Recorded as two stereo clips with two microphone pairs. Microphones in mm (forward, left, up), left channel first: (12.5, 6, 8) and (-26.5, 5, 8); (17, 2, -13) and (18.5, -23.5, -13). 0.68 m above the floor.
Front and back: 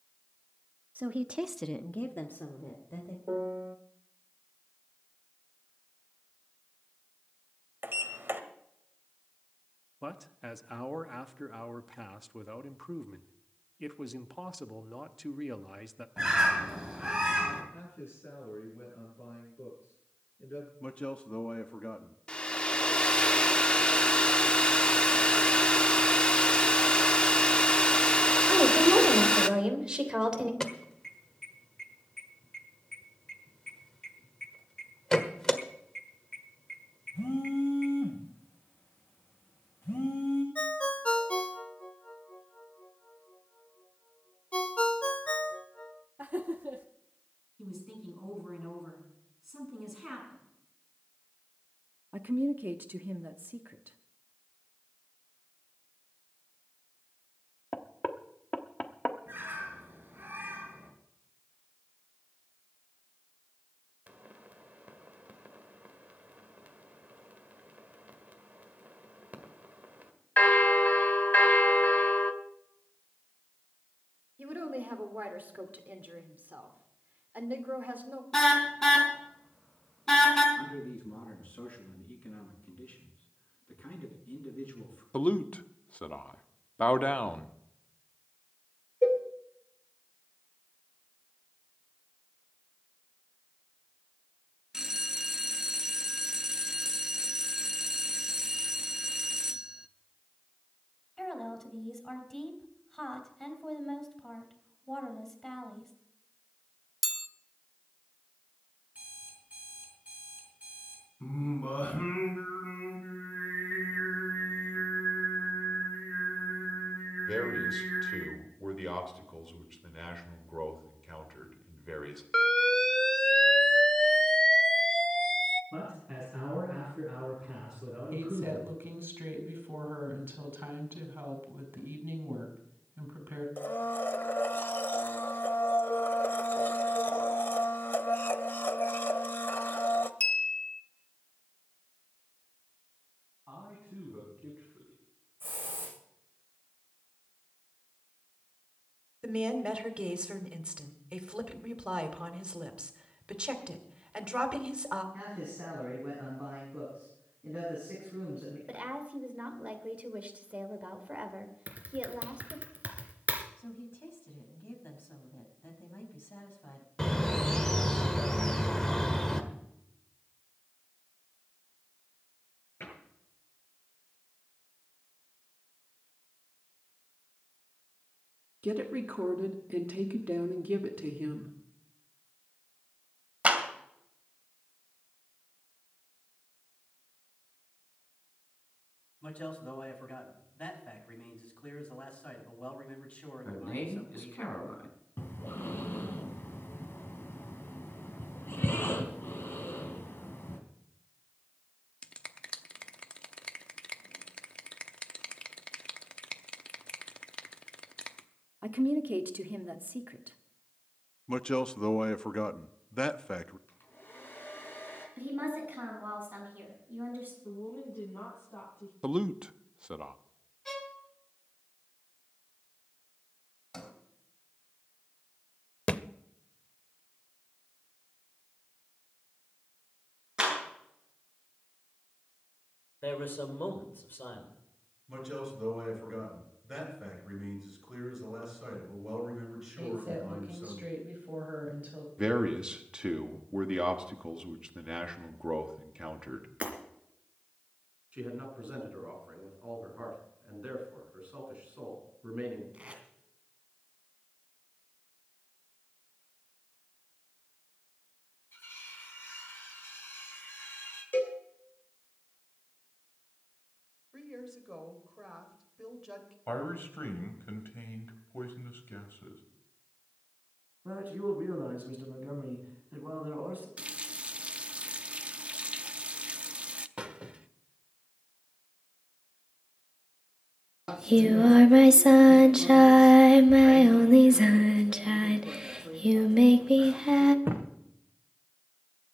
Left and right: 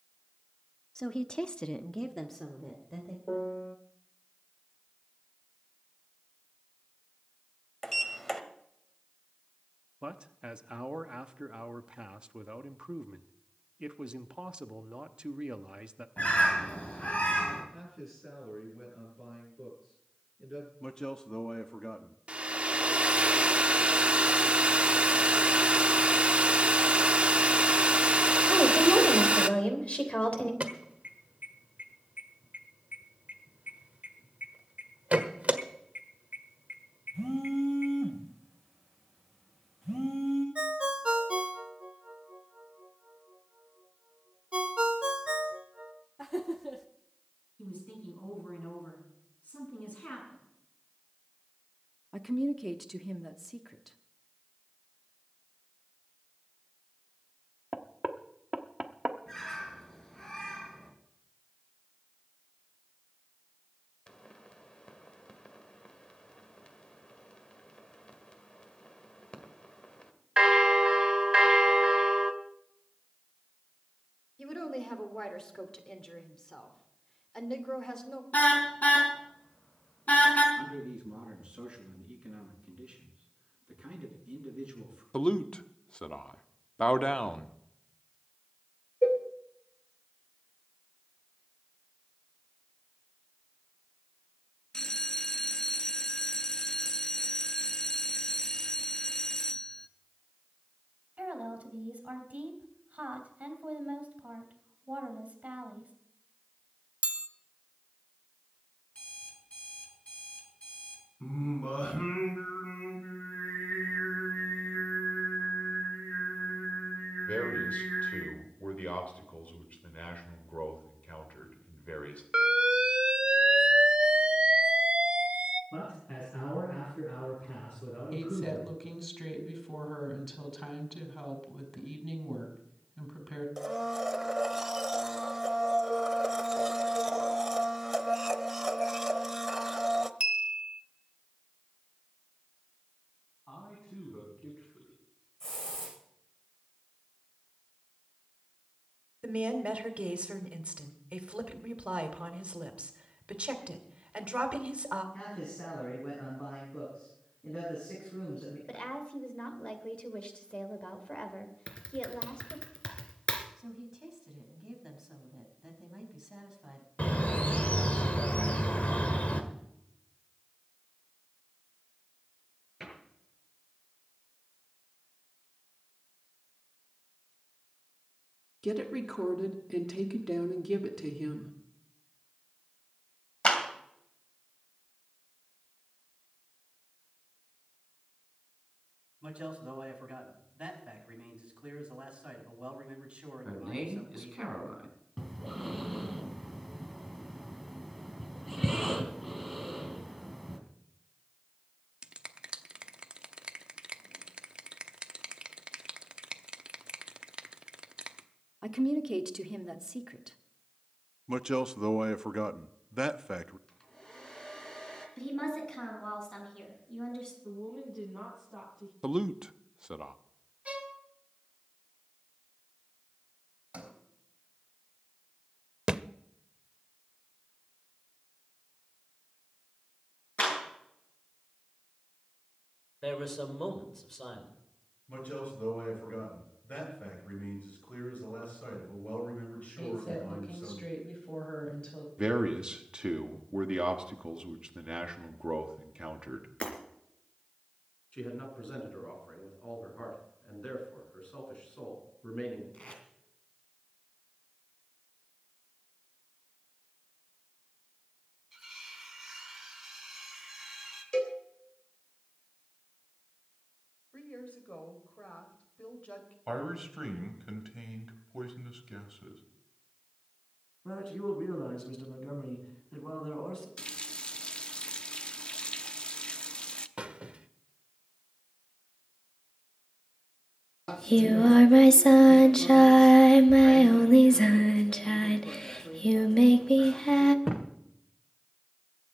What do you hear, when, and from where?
0.9 s a woman speaking: 150° left, 1.2 m; by 3.2 s 5° left, 2.5 m
3.3 s a piano: 145° left, 1.1 m
7.8 s a sliding door: 170° left, 1.5 m
10.0 s a man speaking: 85° right, 0.8 m
16.2 s a bird: 110° left, 4 m
17.7 s a man speaking: straight ahead, 7.5 m
20.8 s a man speaking: 45° left, 0.8 m
22.3 s a hair dryer: 55° right, 0.8 m
28.5 s a woman speaking: 115° left, 3 m
30.6 s an alarm: 70° right, 1.4 m
37.1 s a phone buzzing: 10° left, 9.5 m
40.5 s a ringtone: 50° right, 1.6 m
46.2 s laughter: straight behind, 0.7 m
47.6 s a woman speaking: 100° left, 7.5 m
52.1 s a woman speaking: straight behind, 0.9 m
57.7 s knocking: 40° right, 1.1 m
59.2 s a bird: 155° left, 4 m
64.1 s a pop: 140° left, 1.9 m
70.4 s a bell: 30° right, 1.2 m
74.4 s a woman speaking: 150° left, 2.5 m
78.3 s a car horn: 85° left, 4.5 m
80.5 s a man speaking: 35° right, 7 m
85.1 s a man speaking: 50° left, 0.8 m
89.0 s a cowbell: 85° left, 2.5 m
94.7 s a bell: 115° left, 0.6 m
101.2 s a woman speaking: 75° right, 3 m
107.0 s a chime: 100° right, 0.9 m
109.0 s an alarm clock: 130° left, 5.5 m
111.2 s singing: 55° left, 4.5 m
117.3 s a man speaking: 90° left, 3 m
122.3 s an alarm: 65° right, 1.0 m
125.7 s a man speaking: 110° left, 7 m
128.1 s a woman speaking: 170° left, 5 m
133.6 s a blender: 15° right, 0.8 m
140.2 s a clink: 45° right, 1.3 m
143.5 s a man speaking: 140° left, 6.5 m
145.4 s a hiss: 155° left, 9 m
149.2 s a woman speaking: 115° right, 2 m
155.1 s a man speaking: 130° left, 7 m
158.7 s a woman speaking: 130° left, 2 m
161.7 s typing on a keyboard: 140° left, 2.5 m
163.6 s a woman speaking: 15° right, 4.5 m
167.0 s a bird: 80° left, 1.8 m
172.8 s a cupboard door: straight ahead, 8 m
178.6 s a woman speaking: 175° right, 1.6 m
183.4 s a clap: 130° left, 2.5 m
189.2 s a man speaking: 45° right, 5.5 m
193.4 s a man speaking: 10° right, 5 m
195.2 s breathing: straight ahead, 2.5 m
202.0 s a finger snap: 50° right, 0.8 m
208.6 s a woman speaking: 150° right, 1.2 m
211.3 s a man speaking: 45° right, 0.5 m
213.7 s a hair dryer: 25° left, 4 m
215.2 s a woman speaking: 145° left, 7.5 m
217.4 s a woman speaking: 5° right, 6 m
219.0 s a man speaking: 125° right, 0.6 m
220.7 s a violin: 75° right, 2 m
223.7 s a sliding door: 70° right, 3.5 m
225.9 s a thud: 45° right, 0.5 m
230.4 s a clap: 115° left, 10 m
233.0 s a man speaking: 15° left, 3.5 m
235.1 s a man speaking: 100° left, 8.5 m
239.8 s a woman speaking: 140° left, 4.5 m
242.2 s a man speaking: 120° right, 1.2 m
246.6 s breaking glass: 130° left, 3 m
248.1 s a man speaking: 125° left, 6.5 m
252.7 s tape being pulled: 125° left, 3 m
258.5 s cutlery clinking: 10° right, 4 m
261.1 s a cowbell: 35° left, 3.5 m
264.1 s a woman speaking: 100° left, 3 m
266.5 s a man speaking: 10° right, 3.5 m
270.9 s a man speaking: 140° left, 6 m
273.8 s a running tap: 130° left, 0.6 m
277.0 s a squeak: 120° right, 0.6 m
280.9 s singing: 125° left, 1.1 m
287.4 s a thud: 165° left, 2.5 m